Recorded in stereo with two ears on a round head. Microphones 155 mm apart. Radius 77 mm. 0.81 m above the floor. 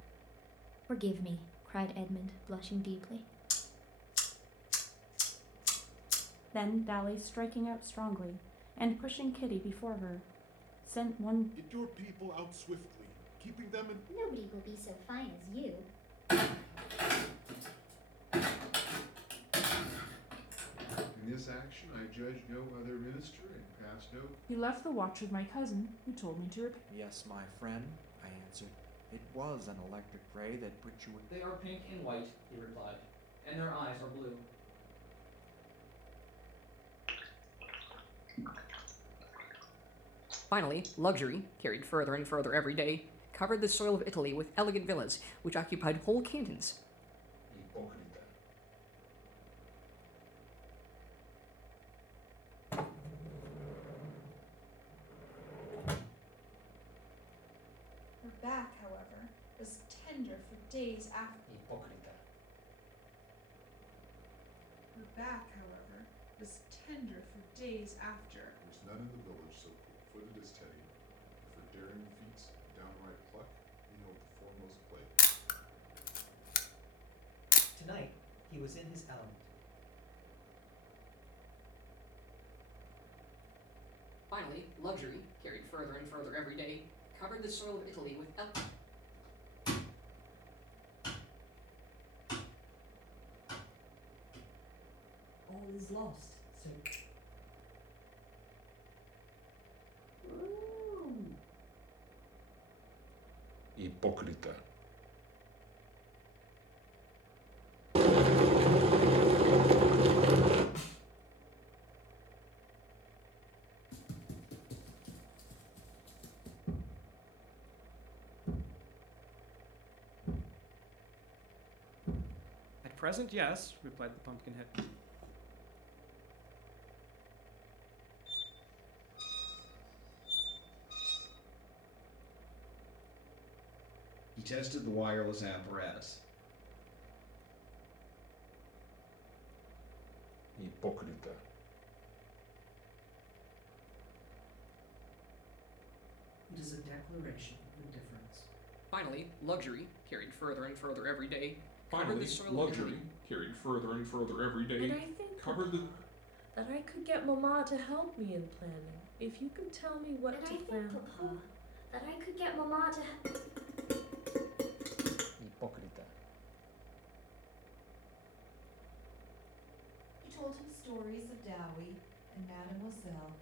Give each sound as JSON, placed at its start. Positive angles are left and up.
{"t": 0.9, "sound": "a woman speaking", "side_deg": 0, "distance_m": 1.0}
{"t": 3.5, "sound": "ticking", "side_deg": 75, "distance_m": 2.0}
{"t": 6.5, "sound": "a woman speaking", "side_deg": 10, "distance_m": 0.8}
{"t": 11.6, "sound": "a man speaking", "side_deg": -40, "distance_m": 1.0}
{"t": 14.1, "sound": "a woman speaking", "side_deg": 15, "distance_m": 3.0}
{"t": 16.3, "sound": "a clunk", "side_deg": 5, "distance_m": 3.5}
{"t": 21.1, "sound": "a man speaking", "side_deg": 60, "distance_m": 4.0}
{"t": 24.5, "sound": "a woman speaking", "side_deg": 15, "distance_m": 0.7}
{"t": 26.9, "sound": "a man speaking", "side_deg": -20, "distance_m": 0.9}
{"t": 31.3, "sound": "a man speaking", "side_deg": 35, "distance_m": 2.5}
{"t": 37.1, "sound": "a gasp", "side_deg": -10, "distance_m": 2.0}
{"t": 40.5, "sound": "a man speaking", "side_deg": 15, "distance_m": 0.6}
{"t": 47.5, "sound": "a man speaking", "side_deg": 25, "distance_m": 6.0}
{"t": 52.7, "sound": "a sliding door", "side_deg": 10, "distance_m": 1.0}
{"t": 58.2, "sound": "a woman speaking", "side_deg": 30, "distance_m": 3.5}
{"t": 61.5, "sound": "a man speaking", "side_deg": 40, "distance_m": 3.0}
{"t": 65.0, "sound": "a woman speaking", "side_deg": 50, "distance_m": 5.0}
{"t": 68.6, "sound": "a man speaking", "side_deg": -20, "distance_m": 2.0}
{"t": 75.2, "sound": "a camera shutter", "side_deg": 50, "distance_m": 0.7}
{"t": 77.8, "sound": "a man speaking", "side_deg": 40, "distance_m": 3.5}
{"t": 84.3, "sound": "a man speaking", "side_deg": 20, "distance_m": 3.5}
{"t": 88.5, "sound": "an alarm clock", "side_deg": 20, "distance_m": 6.0}
{"t": 95.5, "sound": "a man speaking", "side_deg": 80, "distance_m": 3.0}
{"t": 96.8, "sound": "a finger snap", "side_deg": 40, "distance_m": 2.5}
{"t": 100.2, "sound": "a cat meowing", "side_deg": 45, "distance_m": 3.0}
{"t": 103.8, "sound": "a man speaking", "side_deg": -65, "distance_m": 0.9}
{"t": 108.0, "sound": "boiling", "side_deg": -30, "distance_m": 0.8}
{"t": 110.8, "sound": "a snare drum", "side_deg": 40, "distance_m": 1.8}
{"t": 113.9, "sound": "footsteps", "side_deg": 70, "distance_m": 2.5}
{"t": 116.7, "sound": "a thud", "side_deg": 55, "distance_m": 3.0}
{"t": 122.8, "sound": "a man speaking", "side_deg": -55, "distance_m": 0.7}
{"t": 124.7, "sound": "a drawer", "side_deg": -45, "distance_m": 0.8}
{"t": 128.3, "sound": "a squeak", "side_deg": 55, "distance_m": 2.5}
{"t": 134.4, "sound": "a man speaking", "side_deg": 55, "distance_m": 1.6}
{"t": 140.6, "sound": "a man speaking", "side_deg": 15, "distance_m": 1.0}
{"t": 146.5, "sound": "a man speaking", "side_deg": 40, "distance_m": 6.5}
{"t": 148.9, "sound": "a man speaking", "side_deg": 60, "distance_m": 1.1}
{"t": 151.9, "sound": "a man speaking", "side_deg": 30, "distance_m": 1.4}
{"t": 154.8, "sound": "a woman speaking", "side_deg": -55, "distance_m": 1.2}
{"t": 160.3, "sound": "a woman speaking", "side_deg": 55, "distance_m": 4.0}
{"t": 163.2, "sound": "dishes clattering", "side_deg": 10, "distance_m": 1.9}
{"t": 165.4, "sound": "a man speaking", "side_deg": -20, "distance_m": 0.5}
{"t": 170.2, "sound": "a woman speaking", "side_deg": 30, "distance_m": 5.5}